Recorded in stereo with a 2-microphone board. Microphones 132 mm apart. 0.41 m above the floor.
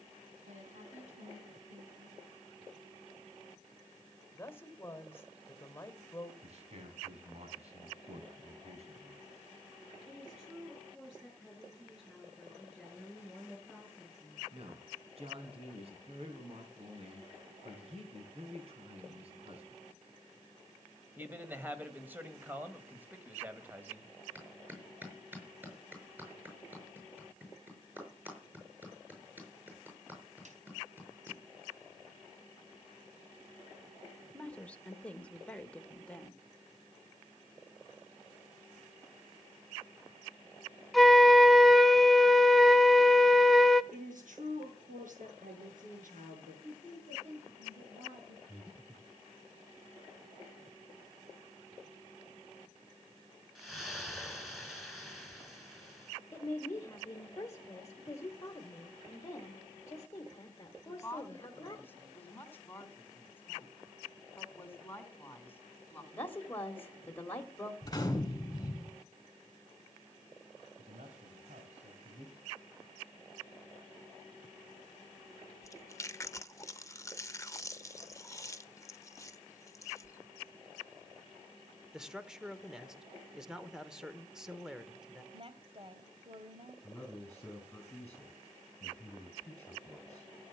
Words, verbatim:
Thus it was that the light broke. Despair proved democracy's good impatiently. It is true, of course, that pregnancy and childbirth are generally normal processes. Yeah, John Dean is a very remarkable man, but he was very trying as a husband. He had been in the habit of inserting a column of conspicuous advertising. Matters and things were very different then. It is true, of course, that pregnancy and childbirth. It made me happy in the first place because you followed me, and then just think that that poor Sylvie, how glad was much larger in extent, but was likewise fluffy. Thus it was that the light broke. The master of the house had permission. The structure of the nest is not without a certain similarity to that. Next day, Florina. Another set up her easel and painted a picture for us.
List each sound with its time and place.
0.5 s a woman speaking: 65° right (ahead or behind), 4 m
4.3 s a woman speaking: 20° left (ahead or behind), 1.8 m
6.4 s a man speaking: 55° right (ahead or behind), 4 m
10.1 s a woman speaking: 5° right (ahead or behind), 7.5 m
14.5 s a man speaking: 50° right (ahead or behind), 4 m
21.2 s a man speaking: 15° right (ahead or behind), 1.8 m
24.4 s a clap: 15° right (ahead or behind), 6 m
30.4 s a snare drum: 65° right (ahead or behind), 4 m
34.3 s a woman speaking: 10° left (ahead or behind), 1.2 m
40.9 s a flute: centre (ahead or behind), 0.6 m
43.9 s a woman speaking: 80° right, 7 m
46.6 s a woman speaking: 60° right (ahead or behind), 8 m
48.5 s breathing: 10° right (ahead or behind), 0.7 m
53.5 s a splash: centre (ahead or behind), 4 m
56.3 s a woman speaking: 25° left (ahead or behind), 1.8 m
60.9 s a woman speaking: 15° left (ahead or behind), 3 m
66.1 s a woman speaking: 15° left (ahead or behind), 1.5 m
67.8 s a gunshot: 30° left (ahead or behind), 3 m
70.8 s a man speaking: 65° right (ahead or behind), 3 m
75.6 s chewing: 25° left (ahead or behind), 0.7 m
81.9 s a man speaking: 5° right (ahead or behind), 1.1 m
85.3 s a woman speaking: 45° right (ahead or behind), 2 m
86.8 s a man speaking: centre (ahead or behind), 4 m